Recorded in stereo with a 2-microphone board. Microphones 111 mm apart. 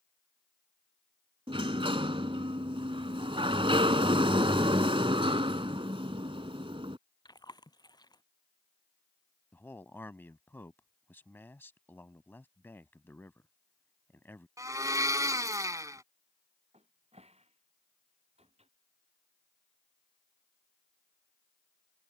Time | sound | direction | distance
1.5 | a sliding door | 55° right (ahead or behind) | ?
7.2 | chewing | 35° left (ahead or behind) | ?
9.5 | a man speaking | 20° left (ahead or behind) | ?
14.6 | a blender | 30° right (ahead or behind) | ?
16.7 | a cupboard door | 70° right (ahead or behind) | ?